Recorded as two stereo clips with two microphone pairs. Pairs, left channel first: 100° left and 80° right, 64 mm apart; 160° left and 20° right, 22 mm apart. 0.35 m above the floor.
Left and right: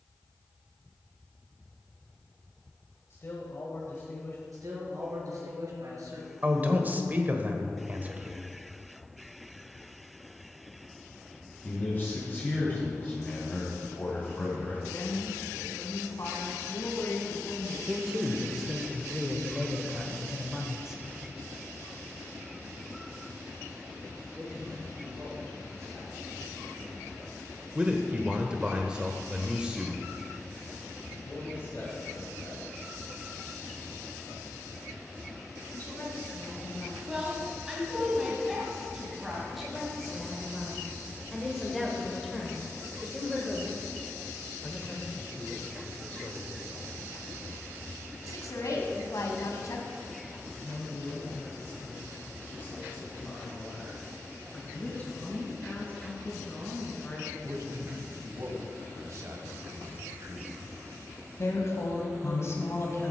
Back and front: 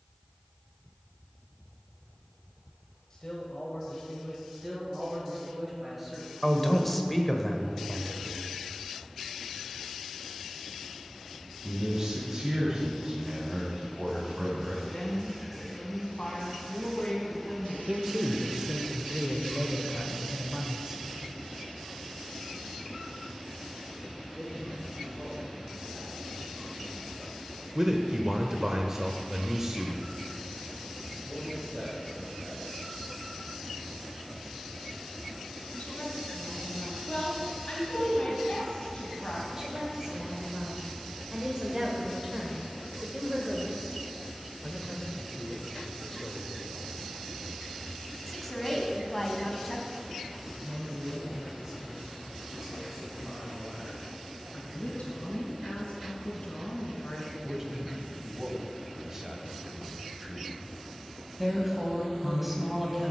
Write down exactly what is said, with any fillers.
Oh, don't speak of them, candidly. He lived six years in this manner before her brother Then the flames fire flew away before him. Here too they stood and threw a related prizes in abundance. With it, he wanted to buy himself a new suit. Well, I'm doing my best to cry. She left his family alone, and in some doubt would return, to do her good. Unattended, he waited for six soldiers to arrive. Six or eight, replied Tabitha. None kneeling at his feet. Six would climb the ladder. And could Tommy ask Uncle John in Hardy's fortune? He woke and sat beneath the tree. There before hung a small account.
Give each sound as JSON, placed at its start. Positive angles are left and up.
{"t": 3.1, "sound": "a man speaking", "azimuth_deg": 120, "distance_m": 1.6}
{"t": 4.5, "sound": "a man speaking", "azimuth_deg": -105, "distance_m": 4.5}
{"t": 6.4, "sound": "a man speaking", "azimuth_deg": -120, "distance_m": 1.3}
{"t": 11.6, "sound": "a man speaking", "azimuth_deg": 45, "distance_m": 3.0}
{"t": 14.9, "sound": "a woman speaking", "azimuth_deg": 120, "distance_m": 3.0}
{"t": 17.9, "sound": "a man speaking", "azimuth_deg": -5, "distance_m": 1.0}
{"t": 24.4, "sound": "a man speaking", "azimuth_deg": -40, "distance_m": 4.0}
{"t": 27.8, "sound": "a man speaking", "azimuth_deg": -35, "distance_m": 0.8}
{"t": 31.2, "sound": "a man speaking", "azimuth_deg": 45, "distance_m": 4.5}
{"t": 35.7, "sound": "a woman speaking", "azimuth_deg": 160, "distance_m": 4.5}
{"t": 37.1, "sound": "a woman speaking", "azimuth_deg": -160, "distance_m": 1.9}
{"t": 39.5, "sound": "a woman speaking", "azimuth_deg": 15, "distance_m": 1.6}
{"t": 44.6, "sound": "a man speaking", "azimuth_deg": 130, "distance_m": 1.4}
{"t": 48.3, "sound": "a woman speaking", "azimuth_deg": 85, "distance_m": 2.0}
{"t": 50.4, "sound": "a man speaking", "azimuth_deg": 45, "distance_m": 3.0}
{"t": 54.5, "sound": "a woman speaking", "azimuth_deg": 160, "distance_m": 3.5}
{"t": 57.4, "sound": "a man speaking", "azimuth_deg": -85, "distance_m": 1.9}
{"t": 61.4, "sound": "a woman speaking", "azimuth_deg": 65, "distance_m": 1.8}